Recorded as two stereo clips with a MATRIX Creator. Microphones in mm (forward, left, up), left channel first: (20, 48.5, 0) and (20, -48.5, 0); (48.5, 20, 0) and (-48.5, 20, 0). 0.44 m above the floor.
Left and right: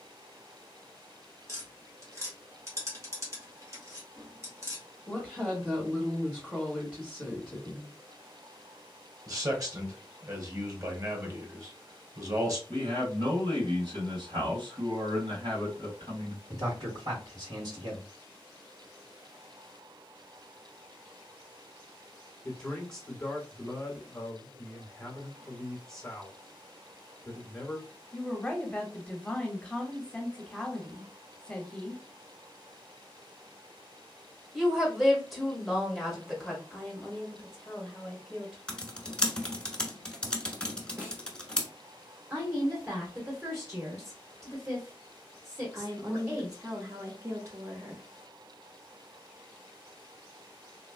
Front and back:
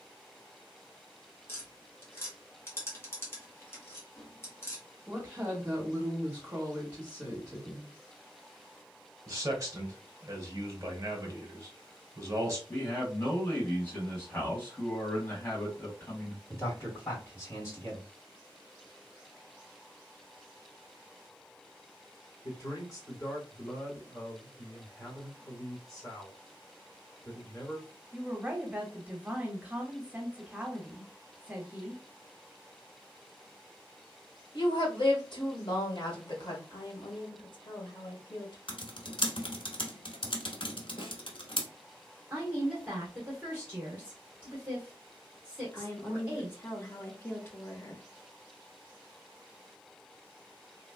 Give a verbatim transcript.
What had that little Miss Crawley to say to him? The sextant, as used by navigators, was also... We have no ladies in this house who are in the habit of coming... The doctor clapped his hands together. It drinks the dark blood of the inhabitant of the South. But it never... You were right about the divine commonsensicality, said he. You have lived too long out of the country. I am unable to tell how I feel. I mean the fact that the first years, to the fifth, sixth, I am unable to tell how I feel toward her.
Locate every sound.
1.5 s tapping: 50° right, 1.3 m
5.1 s a woman speaking: 150° right, 1.2 m
9.3 s a man speaking: 130° right, 1.3 m
12.7 s a man speaking: 65° right, 2.5 m
16.5 s a man speaking: 65° right, 2.5 m
22.4 s a man speaking: 10° left, 1.7 m
28.1 s a woman speaking: 150° left, 1.0 m
34.5 s a woman speaking: 5° right, 1.5 m
36.7 s a woman speaking: 5° right, 1.5 m
38.7 s typing on a keyboard: 10° left, 0.8 m
41.0 s a snare drum: 20° right, 1.5 m
42.3 s a woman speaking: 120° right, 1.7 m
45.7 s a woman speaking: 60° right, 1.1 m